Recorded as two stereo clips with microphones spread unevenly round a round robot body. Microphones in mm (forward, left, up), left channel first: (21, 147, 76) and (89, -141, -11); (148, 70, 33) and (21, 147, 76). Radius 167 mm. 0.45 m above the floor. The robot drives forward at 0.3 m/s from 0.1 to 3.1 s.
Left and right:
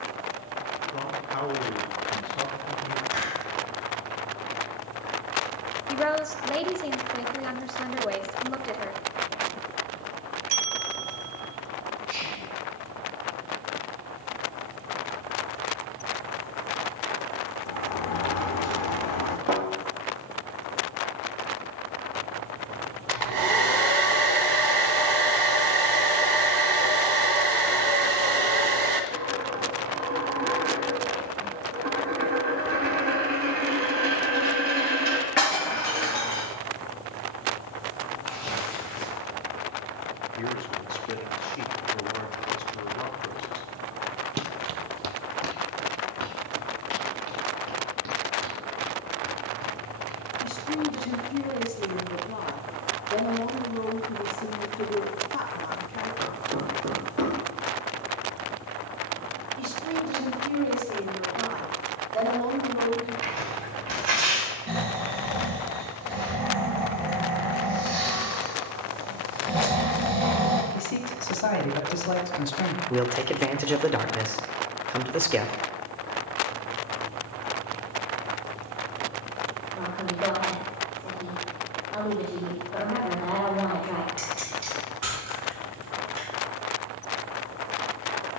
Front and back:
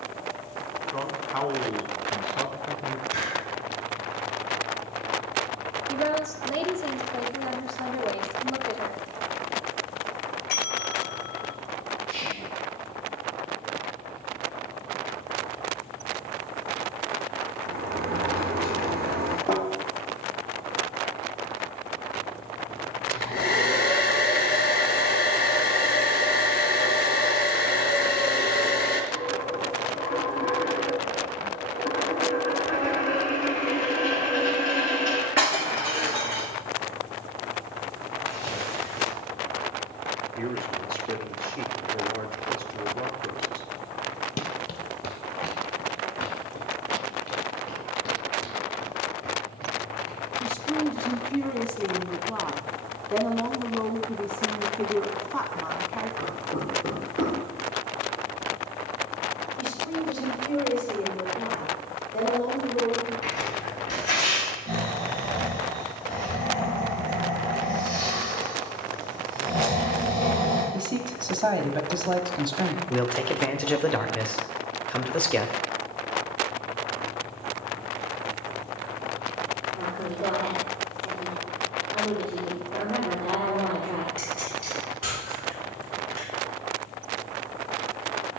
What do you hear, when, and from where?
0.9 s a man speaking: 40° left, 1.5 m; by 3.0 s 65° left, 1.2 m
3.1 s a hiss: 170° left, 2 m
5.9 s a woman speaking: 135° right, 0.8 m
10.5 s a bell: 30° right, 0.7 m
12.1 s whispering: 70° right, 4.5 m
17.7 s a sliding door: 135° left, 0.8 m
19.5 s a thud: 130° right, 3.5 m
23.1 s a hair dryer: 60° right, 0.9 m
29.1 s a dropped coin: 135° right, 1.2 m
35.4 s breaking glass: 165° right, 4.5 m
38.2 s tearing paper: 160° right, 4 m
40.4 s a man speaking: 135° left, 1.0 m
44.4 s running footsteps: 15° right, 0.5 m; by 50.2 s 105° right, 4.5 m
50.4 s a woman speaking: 55° left, 1.0 m
56.2 s knocking: 115° right, 5 m
59.6 s a woman speaking: 100° right, 2 m
63.2 s tearing paper: 90° right, 4 m
64.7 s snoring: 135° right, 2.5 m
70.7 s a man speaking: 80° left, 1.0 m
72.9 s a man speaking: 45° right, 0.8 m
79.7 s a woman speaking: 140° right, 1.8 m
84.2 s a pop: 125° right, 3 m